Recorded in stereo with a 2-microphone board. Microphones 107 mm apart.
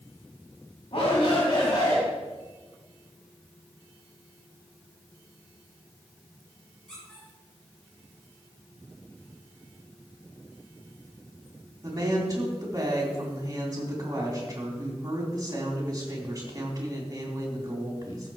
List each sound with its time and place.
0.9 s a shout: 55° left (ahead or behind), 2.5 m; by 2.0 s 35° left (ahead or behind), 2.5 m
6.9 s a squeak: 5° left (ahead or behind), 6 m
11.8 s a woman speaking: 35° right (ahead or behind), 3 m